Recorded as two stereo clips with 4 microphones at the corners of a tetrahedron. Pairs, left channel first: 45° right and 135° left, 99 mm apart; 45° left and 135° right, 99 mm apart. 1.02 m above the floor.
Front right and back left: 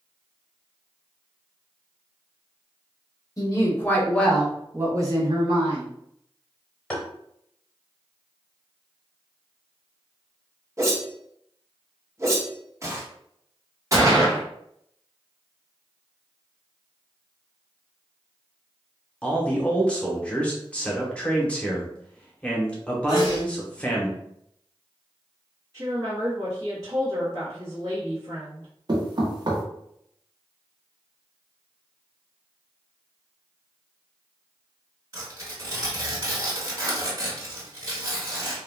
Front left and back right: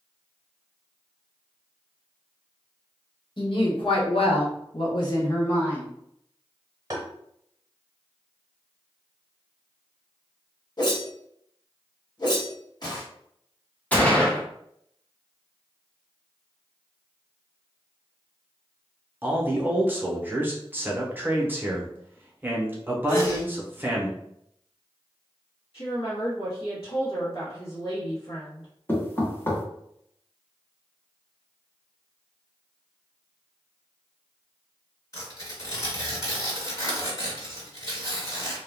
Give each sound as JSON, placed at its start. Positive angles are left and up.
{"t": 3.4, "sound": "a woman speaking", "azimuth_deg": 10, "distance_m": 1.1}
{"t": 6.9, "sound": "tapping", "azimuth_deg": -120, "distance_m": 0.9}
{"t": 10.8, "sound": "a whoosh", "azimuth_deg": 80, "distance_m": 0.7}
{"t": 13.9, "sound": "a gunshot", "azimuth_deg": 110, "distance_m": 0.9}
{"t": 19.2, "sound": "a man speaking", "azimuth_deg": -100, "distance_m": 0.7}
{"t": 23.1, "sound": "a sneeze", "azimuth_deg": -5, "distance_m": 1.2}
{"t": 25.7, "sound": "a woman speaking", "azimuth_deg": 80, "distance_m": 0.9}
{"t": 28.9, "sound": "knocking", "azimuth_deg": 105, "distance_m": 0.6}
{"t": 35.1, "sound": "tearing paper", "azimuth_deg": 85, "distance_m": 1.3}